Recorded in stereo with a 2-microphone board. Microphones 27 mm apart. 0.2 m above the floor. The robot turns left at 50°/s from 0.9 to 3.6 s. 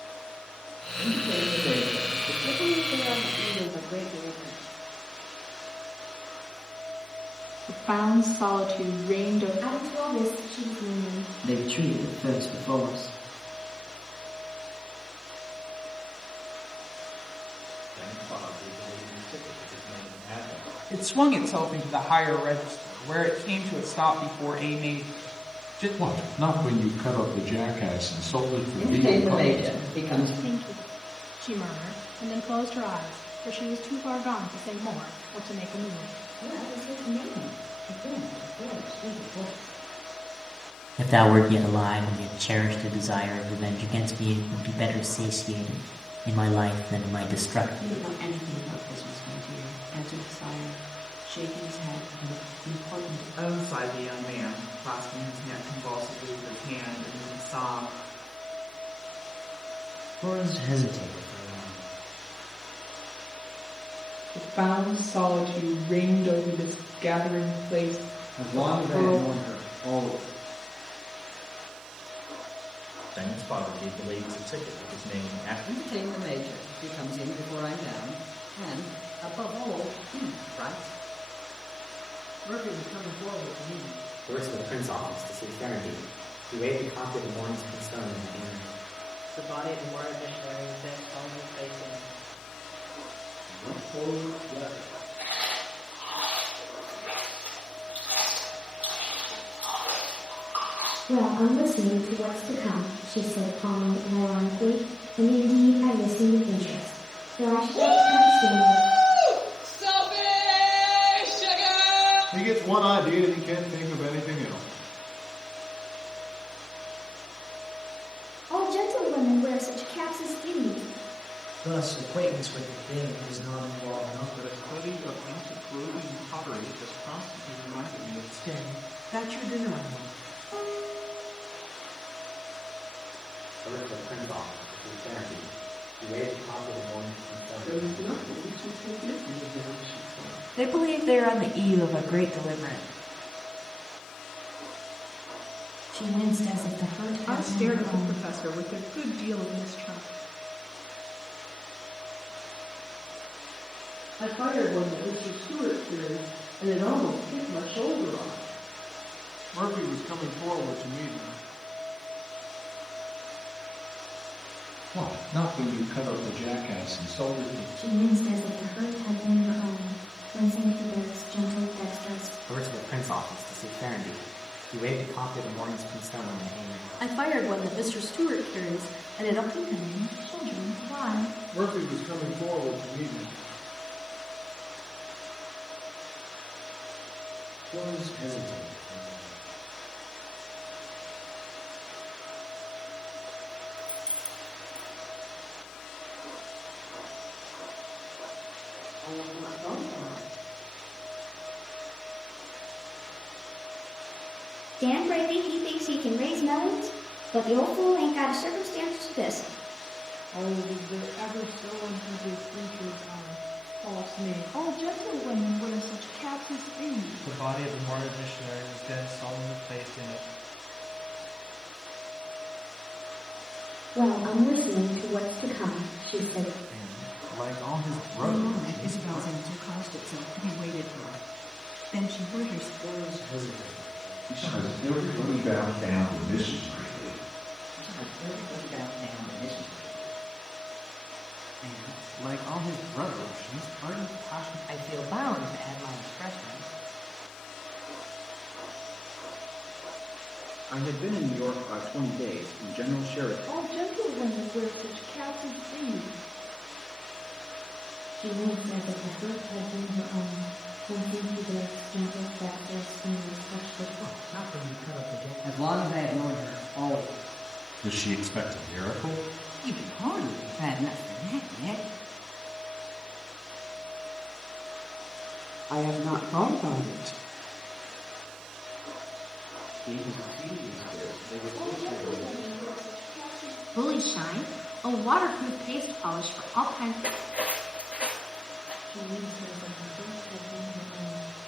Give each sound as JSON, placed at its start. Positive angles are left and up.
{"t": 1.0, "sound": "a man speaking", "azimuth_deg": 100, "distance_m": 3.0}
{"t": 2.4, "sound": "a woman speaking", "azimuth_deg": 0, "distance_m": 5.0}
{"t": 7.7, "sound": "a woman speaking", "side_deg": -35, "distance_m": 1.3}
{"t": 9.6, "sound": "a woman speaking", "side_deg": -5, "distance_m": 3.0}
{"t": 11.4, "sound": "a man speaking", "side_deg": 35, "distance_m": 2.5}
{"t": 17.9, "sound": "a man speaking", "side_deg": -70, "distance_m": 3.5}
{"t": 20.9, "sound": "a woman speaking", "side_deg": 5, "distance_m": 1.2}
{"t": 26.0, "sound": "a man speaking", "side_deg": -25, "distance_m": 1.5}
{"t": 28.8, "sound": "a man speaking", "side_deg": -40, "distance_m": 4.5}
{"t": 30.4, "sound": "a woman speaking", "side_deg": -35, "distance_m": 1.5}
{"t": 36.4, "sound": "a woman speaking", "side_deg": -35, "distance_m": 2.5}
{"t": 41.0, "sound": "a man speaking", "side_deg": 0, "distance_m": 1.0}
{"t": 47.8, "sound": "a woman speaking", "side_deg": 25, "distance_m": 2.0}
{"t": 53.4, "sound": "a woman speaking", "side_deg": 35, "distance_m": 2.0}
{"t": 60.2, "sound": "a man speaking", "side_deg": -30, "distance_m": 1.3}
{"t": 64.3, "sound": "a woman speaking", "side_deg": -35, "distance_m": 3.5}
{"t": 68.4, "sound": "a man speaking", "side_deg": -25, "distance_m": 2.0}
{"t": 73.2, "sound": "a man speaking", "side_deg": -5, "distance_m": 2.0}
{"t": 75.7, "sound": "a man speaking", "side_deg": 0, "distance_m": 2.5}
{"t": 82.5, "sound": "a man speaking", "side_deg": 35, "distance_m": 3.0}
{"t": 84.3, "sound": "a man speaking", "side_deg": 10, "distance_m": 4.5}
{"t": 89.4, "sound": "a man speaking", "side_deg": -70, "distance_m": 5.5}
{"t": 93.5, "sound": "a man speaking", "side_deg": -25, "distance_m": 3.0}
{"t": 95.2, "sound": "chewing", "side_deg": -75, "distance_m": 4.5}
{"t": 101.1, "sound": "a woman speaking", "side_deg": 10, "distance_m": 2.5}
{"t": 107.8, "sound": "a shout", "side_deg": -35, "distance_m": 2.5}
{"t": 112.3, "sound": "a man speaking", "side_deg": 30, "distance_m": 1.5}
{"t": 118.5, "sound": "a woman speaking", "side_deg": -5, "distance_m": 3.5}
{"t": 121.6, "sound": "a man speaking", "side_deg": 15, "distance_m": 2.5}
{"t": 124.3, "sound": "a man speaking", "side_deg": -40, "distance_m": 2.0}
{"t": 128.3, "sound": "a woman speaking", "side_deg": 10, "distance_m": 1.4}
{"t": 130.5, "sound": "a guitar", "side_deg": 20, "distance_m": 4.5}
{"t": 133.7, "sound": "a man speaking", "side_deg": -70, "distance_m": 4.5}
{"t": 137.7, "sound": "a woman speaking", "side_deg": -35, "distance_m": 4.0}
{"t": 140.6, "sound": "a woman speaking", "side_deg": 20, "distance_m": 1.0}
{"t": 145.9, "sound": "a woman speaking", "side_deg": 5, "distance_m": 1.2}
{"t": 147.3, "sound": "a woman speaking", "side_deg": -20, "distance_m": 2.0}
{"t": 154.2, "sound": "a woman speaking", "side_deg": -50, "distance_m": 5.0}
{"t": 159.5, "sound": "a man speaking", "side_deg": 30, "distance_m": 1.4}
{"t": 164.9, "sound": "a man speaking", "side_deg": 30, "distance_m": 3.0}
{"t": 167.8, "sound": "a woman speaking", "side_deg": -25, "distance_m": 2.5}
{"t": 172.5, "sound": "a man speaking", "side_deg": 15, "distance_m": 1.3}
{"t": 177.0, "sound": "a woman speaking", "side_deg": 0, "distance_m": 1.2}
{"t": 179.5, "sound": "a woman speaking", "side_deg": 40, "distance_m": 1.9}
{"t": 181.5, "sound": "a man speaking", "side_deg": 0, "distance_m": 3.0}
{"t": 187.7, "sound": "a man speaking", "side_deg": 10, "distance_m": 3.5}
{"t": 193.8, "sound": "keys jangling", "side_deg": -35, "distance_m": 0.9}
{"t": 199.0, "sound": "a woman speaking", "side_deg": -5, "distance_m": 5.0}
{"t": 204.8, "sound": "a woman speaking", "side_deg": 0, "distance_m": 3.5}
{"t": 210.3, "sound": "a woman speaking", "side_deg": -60, "distance_m": 4.0}
{"t": 214.5, "sound": "a woman speaking", "side_deg": 35, "distance_m": 1.3}
{"t": 217.2, "sound": "a man speaking", "side_deg": -15, "distance_m": 1.0}
{"t": 223.9, "sound": "a woman speaking", "side_deg": -55, "distance_m": 3.0}
{"t": 226.7, "sound": "a man speaking", "side_deg": -5, "distance_m": 1.4}
{"t": 228.2, "sound": "a woman speaking", "side_deg": -25, "distance_m": 1.7}
{"t": 232.8, "sound": "a man speaking", "side_deg": -15, "distance_m": 4.0}
{"t": 234.3, "sound": "a man speaking", "side_deg": 10, "distance_m": 3.5}
{"t": 237.8, "sound": "a man speaking", "side_deg": -45, "distance_m": 3.5}
{"t": 241.6, "sound": "a man speaking", "side_deg": -25, "distance_m": 1.6}
{"t": 244.7, "sound": "a man speaking", "side_deg": 25, "distance_m": 1.2}
{"t": 250.7, "sound": "a man speaking", "side_deg": 5, "distance_m": 2.0}
{"t": 253.5, "sound": "a woman speaking", "side_deg": -55, "distance_m": 3.0}
{"t": 258.2, "sound": "a woman speaking", "side_deg": -30, "distance_m": 3.5}
{"t": 264.0, "sound": "a man speaking", "side_deg": 45, "distance_m": 1.5}
{"t": 265.4, "sound": "a man speaking", "side_deg": -25, "distance_m": 1.5}
{"t": 267.8, "sound": "a man speaking", "side_deg": 25, "distance_m": 1.3}
{"t": 269.6, "sound": "a man speaking", "side_deg": -20, "distance_m": 1.4}
{"t": 275.7, "sound": "a woman speaking", "side_deg": 10, "distance_m": 1.3}
{"t": 279.9, "sound": "a man speaking", "side_deg": -65, "distance_m": 3.0}
{"t": 281.6, "sound": "a woman speaking", "side_deg": -25, "distance_m": 4.5}
{"t": 283.8, "sound": "a woman speaking", "side_deg": 35, "distance_m": 1.5}
{"t": 287.0, "sound": "cutlery clinking", "side_deg": -45, "distance_m": 2.0}
{"t": 288.9, "sound": "a woman speaking", "side_deg": -50, "distance_m": 2.5}